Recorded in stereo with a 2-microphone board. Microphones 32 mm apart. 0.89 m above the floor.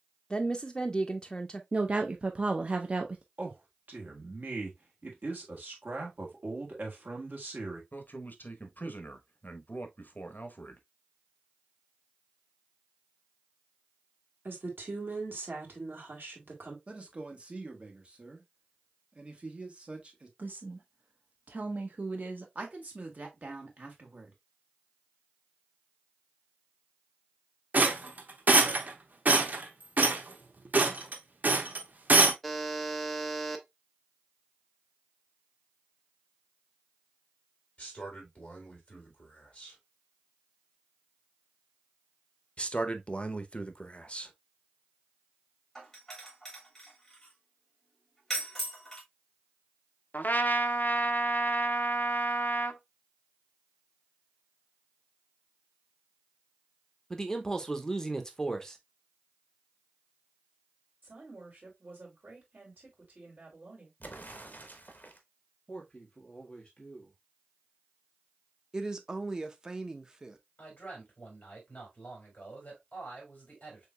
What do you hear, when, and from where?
0.3 s a woman speaking: 20° left (ahead or behind), 0.5 m
1.7 s a woman speaking: 40° right (ahead or behind), 0.5 m
3.4 s a man speaking: 65° right (ahead or behind), 1.6 m
7.9 s a man speaking: 60° left (ahead or behind), 0.9 m
14.4 s a woman speaking: 80° right, 1.8 m
16.9 s a man speaking: 35° right (ahead or behind), 1.2 m
20.4 s a woman speaking: 65° right (ahead or behind), 1.2 m
22.6 s a woman speaking: 55° right (ahead or behind), 1.6 m
27.7 s a rattle: 55° right (ahead or behind), 0.7 m
32.4 s a buzzer: 5° left (ahead or behind), 0.7 m
37.8 s a man speaking: 35° left (ahead or behind), 3.5 m
42.6 s a man speaking: 35° left (ahead or behind), 0.6 m
45.8 s a doorbell: 15° left (ahead or behind), 3 m
50.1 s a trumpet: 65° left (ahead or behind), 0.5 m
57.1 s a man speaking: 15° left (ahead or behind), 0.8 m
61.0 s a woman speaking: 70° right (ahead or behind), 3 m
64.0 s an explosion: 60° left (ahead or behind), 0.8 m
65.7 s a man speaking: 25° left (ahead or behind), 1.4 m
68.7 s a woman speaking: 20° right (ahead or behind), 0.6 m
70.6 s a man speaking: 45° left (ahead or behind), 3.5 m